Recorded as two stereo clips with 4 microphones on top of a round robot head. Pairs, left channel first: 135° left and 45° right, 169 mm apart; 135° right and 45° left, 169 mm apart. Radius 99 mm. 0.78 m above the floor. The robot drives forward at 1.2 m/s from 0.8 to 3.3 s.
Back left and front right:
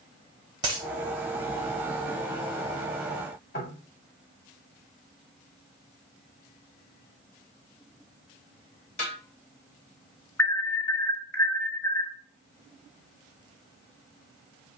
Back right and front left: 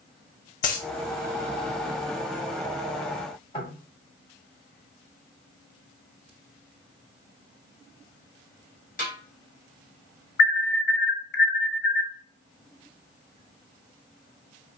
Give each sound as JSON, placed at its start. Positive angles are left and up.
{"t": 0.6, "sound": "a dropped coin", "azimuth_deg": -105, "distance_m": 0.6}
{"t": 3.5, "sound": "knocking", "azimuth_deg": 170, "distance_m": 2.0}
{"t": 9.0, "sound": "a snare drum", "azimuth_deg": -175, "distance_m": 3.0}
{"t": 10.4, "sound": "an alarm", "azimuth_deg": -150, "distance_m": 0.6}